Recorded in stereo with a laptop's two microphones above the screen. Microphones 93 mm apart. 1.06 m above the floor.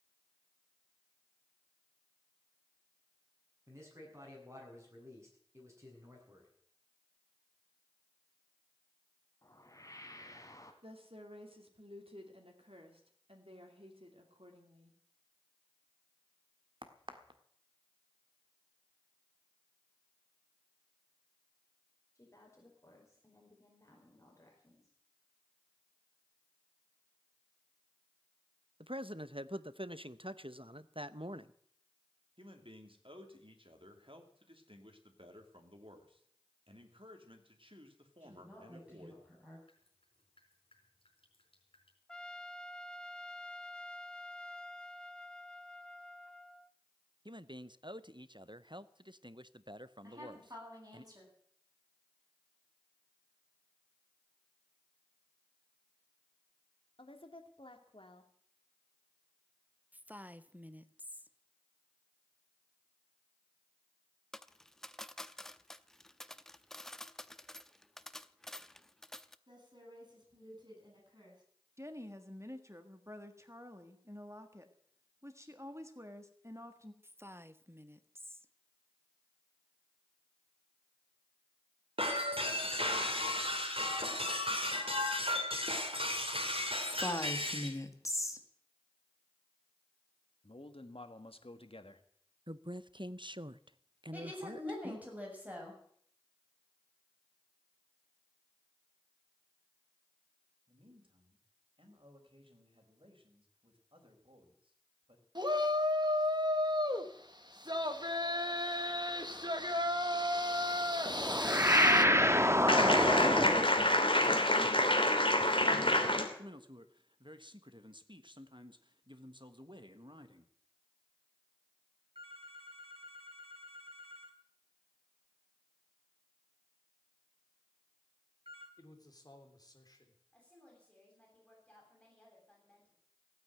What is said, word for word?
When this great body of water was released, it was to the northward. Thus their race is polluted and accursed, and they are hated accordingly. She bowed to the chorus and then began bowing in all directions. The president had put the finishing touches on it that morning. Human beings owe to each other help to distinguish the better from the worse, and encouragement to choose the former and avoid the Human beings owe to each other help to distinguish the better from the worse. I have the following answer. Elizabeth Blackwell. Five minutes. Thus their race is polluted and accursed. Jenny has a miniature of her brother Charlie in a locket, which she always wears and often... Five minutes. Five minutes. Mold and model must go together. Her breath came short, and it isn't living to live so. In the meantime, M O occasionally had relations with other boys, but... Woo! Selfish sugar! Criminals who are very secretive in speech sometimes give themselves away in writing. It was a solemn assertion. A similar series might be worked out for many other fundamental.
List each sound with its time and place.
3.7 s a man speaking: 30° right (ahead or behind), 8 m
9.4 s a whoosh: 35° left (ahead or behind), 1.5 m
10.8 s a woman speaking: 80° right, 2.5 m
16.8 s a crack: 60° right (ahead or behind), 1.6 m
22.1 s a woman speaking: 35° left (ahead or behind), 5 m
28.8 s a man speaking: 70° right (ahead or behind), 0.8 m
32.4 s a man speaking: 70° right (ahead or behind), 2.5 m
38.2 s a woman speaking: 10° right (ahead or behind), 8 m
39.7 s dripping: 75° left (ahead or behind), 4.5 m
42.1 s a trumpet: 10° left (ahead or behind), 0.6 m
47.2 s a man speaking: 55° right (ahead or behind), 0.6 m
50.0 s a woman speaking: 40° right (ahead or behind), 9.5 m
57.0 s a woman speaking: 75° left (ahead or behind), 2.5 m
59.9 s a woman speaking: 15° right (ahead or behind), 0.7 m
64.3 s a dropped coin: 5° left (ahead or behind), 0.7 m
69.5 s a woman speaking: 50° right (ahead or behind), 8 m
71.8 s a woman speaking: 30° right (ahead or behind), 1.4 m
77.0 s a woman speaking: 25° right (ahead or behind), 1.0 m
82.0 s breaking glass: 80° right, 2.5 m
86.8 s a woman speaking: 35° left (ahead or behind), 2 m
90.4 s a man speaking: 85° left, 1.4 m
92.5 s a woman speaking: 60° right (ahead or behind), 0.6 m
94.1 s a woman speaking: 15° right (ahead or behind), 7 m
100.7 s a man speaking: 65° right (ahead or behind), 4.5 m
105.3 s a shout: 50° right (ahead or behind), 1.9 m
111.0 s a whoosh: 30° right (ahead or behind), 0.8 m
112.7 s a clap: 70° left (ahead or behind), 3 m
116.3 s a man speaking: 55° right (ahead or behind), 1.5 m
122.2 s a phone ringing: 75° right (ahead or behind), 3.5 m
128.8 s a man speaking: 45° left (ahead or behind), 3.5 m
130.3 s a woman speaking: 15° left (ahead or behind), 8 m